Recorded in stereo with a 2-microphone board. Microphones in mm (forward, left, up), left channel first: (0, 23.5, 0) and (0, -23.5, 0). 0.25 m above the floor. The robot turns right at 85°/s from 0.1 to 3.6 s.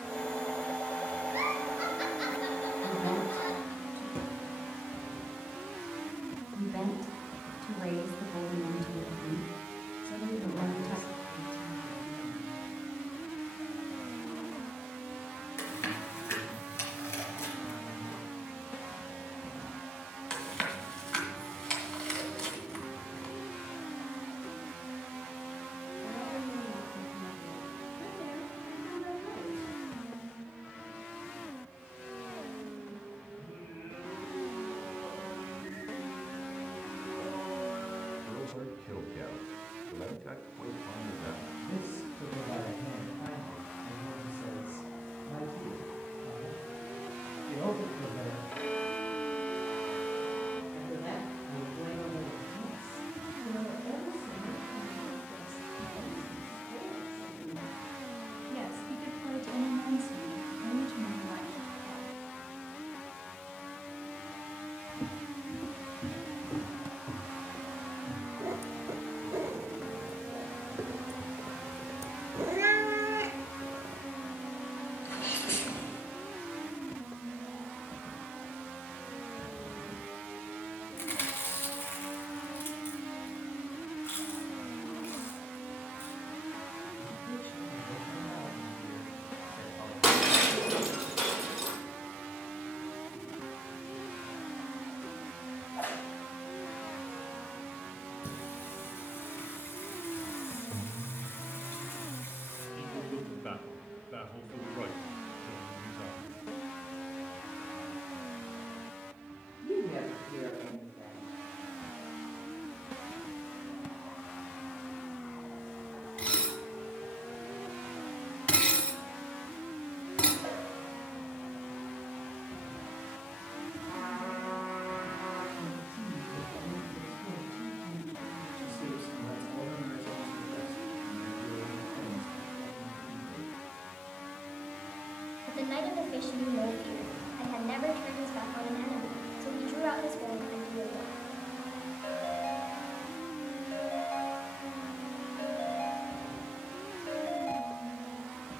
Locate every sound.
1.3 s a giggle: 65° right (ahead or behind), 3.5 m; by 3.8 s 50° left (ahead or behind), 3.5 m
2.8 s a woman speaking: 10° left (ahead or behind), 1.8 m; by 4.0 s 55° left (ahead or behind), 1.8 m
4.2 s a thud: 40° left (ahead or behind), 2.5 m
6.5 s a woman speaking: centre (ahead or behind), 1.3 m
10.0 s a woman speaking: 35° left (ahead or behind), 1.3 m
15.6 s chewing: 75° left (ahead or behind), 3 m
20.3 s chewing: 15° left (ahead or behind), 2.5 m
26.0 s a woman speaking: 30° left (ahead or behind), 5.5 m
28.0 s a woman speaking: 45° left (ahead or behind), 4 m
33.4 s singing: 80° left, 3.5 m
38.3 s a man speaking: 15° left (ahead or behind), 1.3 m
41.6 s a man speaking: 45° left (ahead or behind), 1.6 m
48.5 s a violin: 35° left (ahead or behind), 0.5 m
50.7 s a man speaking: 55° left (ahead or behind), 2.5 m
52.5 s a woman speaking: 45° left (ahead or behind), 2.5 m
58.5 s a woman speaking: 5° left (ahead or behind), 1.6 m
64.9 s footsteps: 65° left (ahead or behind), 1.0 m; by 68.2 s 35° left (ahead or behind), 3 m
68.4 s a cat meowing: 80° right, 0.6 m
75.0 s a sneeze: 60° left (ahead or behind), 3 m
81.0 s chewing: 55° left (ahead or behind), 2 m
87.0 s a man speaking: 45° left (ahead or behind), 1.7 m
90.0 s breaking glass: 10° right (ahead or behind), 4 m
95.6 s a crack: 45° left (ahead or behind), 2 m
98.2 s singing: 60° left (ahead or behind), 2.5 m
102.8 s a man speaking: 20° left (ahead or behind), 0.9 m
109.6 s a woman speaking: 70° left (ahead or behind), 4.5 m
116.2 s dishes clattering: 25° left (ahead or behind), 1.3 m
120.4 s a cowbell: 30° right (ahead or behind), 3.5 m
123.9 s a trumpet: 85° left, 5.5 m
125.6 s a woman speaking: 55° left (ahead or behind), 2 m
128.6 s a man speaking: 50° left (ahead or behind), 3.5 m
135.5 s a woman speaking: 15° left (ahead or behind), 1.6 m
142.0 s a ringtone: 45° left (ahead or behind), 0.8 m